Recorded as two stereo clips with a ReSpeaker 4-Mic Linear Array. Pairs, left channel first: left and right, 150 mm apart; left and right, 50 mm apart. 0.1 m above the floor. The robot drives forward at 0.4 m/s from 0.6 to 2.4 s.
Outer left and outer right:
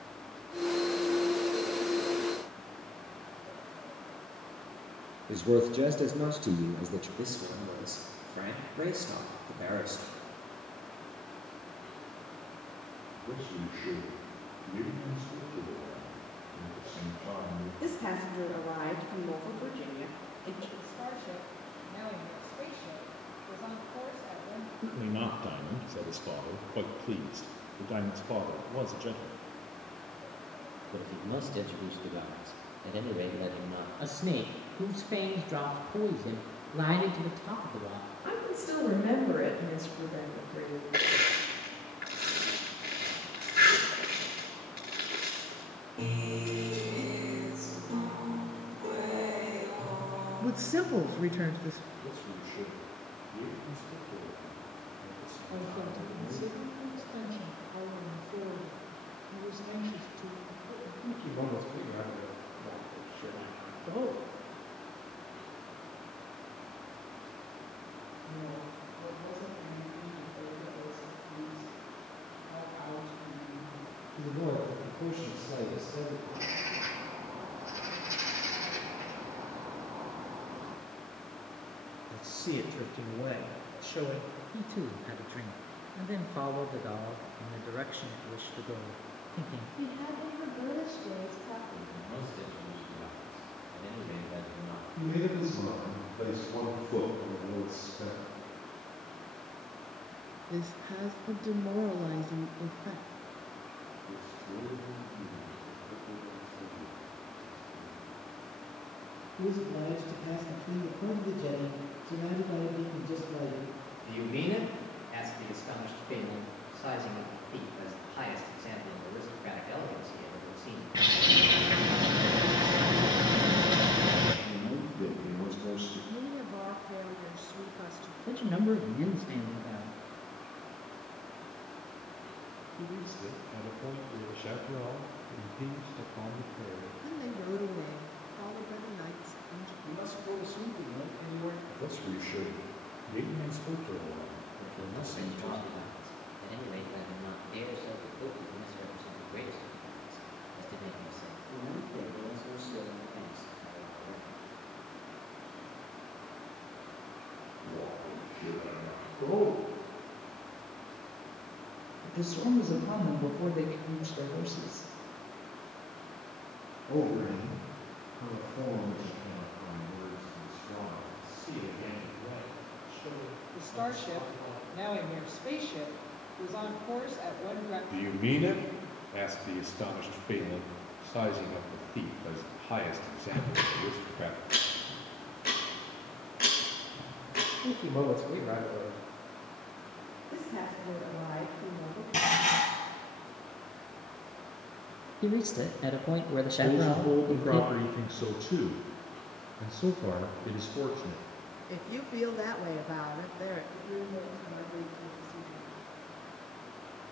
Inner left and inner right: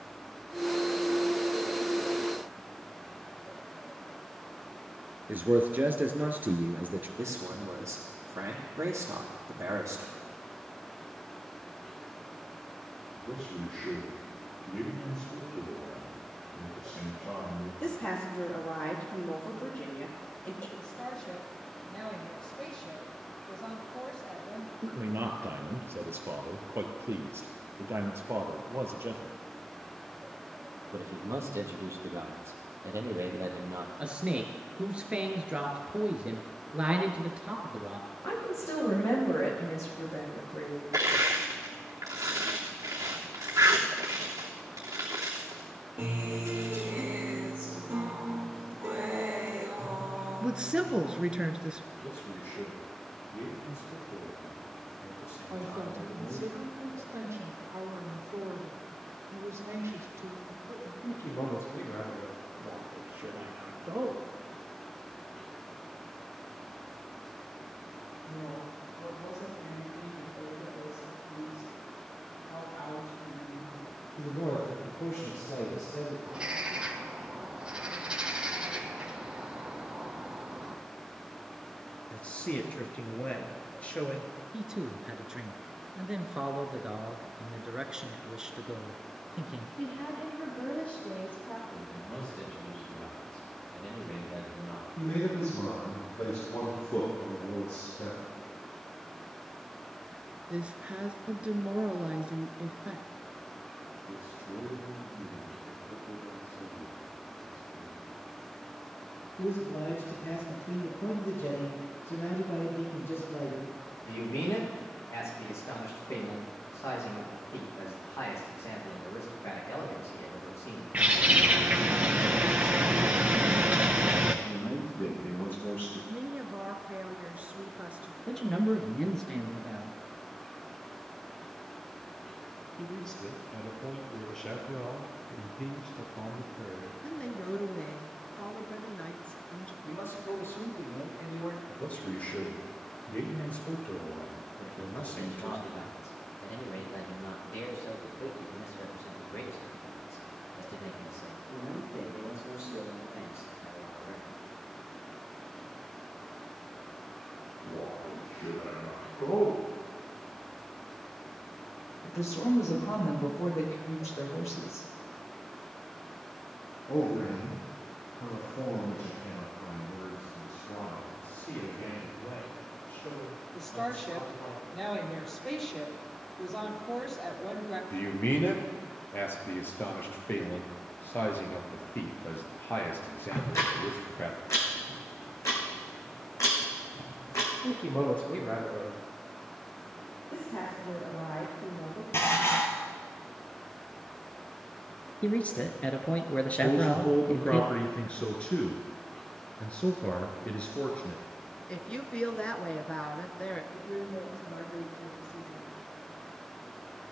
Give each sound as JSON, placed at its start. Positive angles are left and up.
{"t": 5.3, "sound": "a man speaking", "side_deg": -40, "distance_m": 1.4}
{"t": 7.2, "sound": "a man speaking", "side_deg": -65, "distance_m": 3.0}
{"t": 13.1, "sound": "a man speaking", "side_deg": 10, "distance_m": 5.5}
{"t": 17.8, "sound": "a woman speaking", "side_deg": 35, "distance_m": 4.0}
{"t": 20.8, "sound": "a woman speaking", "side_deg": 10, "distance_m": 5.0}
{"t": 24.8, "sound": "a man speaking", "side_deg": -50, "distance_m": 2.0}
{"t": 30.9, "sound": "a man speaking", "side_deg": -60, "distance_m": 2.5}
{"t": 34.0, "sound": "a man speaking", "side_deg": -20, "distance_m": 1.4}
{"t": 38.2, "sound": "a woman speaking", "side_deg": 80, "distance_m": 6.0}
{"t": 40.9, "sound": "crushing", "side_deg": -80, "distance_m": 3.0}
{"t": 46.0, "sound": "a guitar", "side_deg": -35, "distance_m": 3.0}
{"t": 50.4, "sound": "a woman speaking", "side_deg": -15, "distance_m": 1.1}
{"t": 51.9, "sound": "a man speaking", "side_deg": 50, "distance_m": 6.0}
{"t": 55.5, "sound": "a woman speaking", "side_deg": -65, "distance_m": 3.5}
{"t": 61.0, "sound": "a man speaking", "side_deg": 55, "distance_m": 3.0}
{"t": 62.6, "sound": "a man speaking", "side_deg": -35, "distance_m": 2.5}
{"t": 68.2, "sound": "a woman speaking", "side_deg": 70, "distance_m": 4.0}
{"t": 74.2, "sound": "a man speaking", "side_deg": 65, "distance_m": 4.5}
{"t": 76.3, "sound": "a bird", "side_deg": -20, "distance_m": 1.4}
{"t": 82.1, "sound": "a man speaking", "side_deg": 25, "distance_m": 2.0}
{"t": 84.5, "sound": "a man speaking", "side_deg": -15, "distance_m": 1.2}
{"t": 89.8, "sound": "a woman speaking", "side_deg": 25, "distance_m": 6.5}
{"t": 91.7, "sound": "a man speaking", "side_deg": 15, "distance_m": 7.0}
{"t": 95.0, "sound": "a man speaking", "side_deg": 70, "distance_m": 6.5}
{"t": 100.5, "sound": "a woman speaking", "side_deg": -25, "distance_m": 1.1}
{"t": 104.1, "sound": "a man speaking", "side_deg": 50, "distance_m": 8.0}
{"t": 109.4, "sound": "a man speaking", "side_deg": 50, "distance_m": 5.5}
{"t": 114.0, "sound": "a man speaking", "side_deg": 70, "distance_m": 7.0}
{"t": 120.9, "sound": "a bird", "side_deg": -25, "distance_m": 1.6}
{"t": 124.4, "sound": "a man speaking", "side_deg": 45, "distance_m": 7.0}
{"t": 126.1, "sound": "a woman speaking", "side_deg": -30, "distance_m": 1.3}
{"t": 128.3, "sound": "a man speaking", "side_deg": 10, "distance_m": 1.7}
{"t": 132.8, "sound": "a man speaking", "side_deg": 10, "distance_m": 2.5}
{"t": 137.0, "sound": "a woman speaking", "side_deg": 25, "distance_m": 1.5}
{"t": 139.8, "sound": "a man speaking", "side_deg": 50, "distance_m": 3.5}
{"t": 141.7, "sound": "a man speaking", "side_deg": 35, "distance_m": 4.5}
{"t": 144.6, "sound": "a man speaking", "side_deg": 65, "distance_m": 5.0}
{"t": 151.5, "sound": "a man speaking", "side_deg": 60, "distance_m": 7.5}
{"t": 157.6, "sound": "a man speaking", "side_deg": 75, "distance_m": 5.5}
{"t": 162.0, "sound": "a woman speaking", "side_deg": 75, "distance_m": 5.0}
{"t": 166.9, "sound": "a man speaking", "side_deg": 75, "distance_m": 5.0}
{"t": 171.1, "sound": "a man speaking", "side_deg": 55, "distance_m": 8.0}
{"t": 173.5, "sound": "a woman speaking", "side_deg": 10, "distance_m": 3.0}
{"t": 177.9, "sound": "a man speaking", "side_deg": 45, "distance_m": 2.5}
{"t": 183.3, "sound": "ticking", "side_deg": 75, "distance_m": 4.0}
{"t": 187.6, "sound": "a man speaking", "side_deg": 25, "distance_m": 3.0}
{"t": 190.3, "sound": "a woman speaking", "side_deg": 55, "distance_m": 3.5}
{"t": 192.1, "sound": "dishes clattering", "side_deg": 50, "distance_m": 1.7}
{"t": 195.2, "sound": "a man speaking", "side_deg": 25, "distance_m": 1.3}
{"t": 196.6, "sound": "a man speaking", "side_deg": 25, "distance_m": 1.6}
{"t": 201.7, "sound": "a woman speaking", "side_deg": 20, "distance_m": 1.1}
{"t": 203.7, "sound": "a woman speaking", "side_deg": 60, "distance_m": 4.0}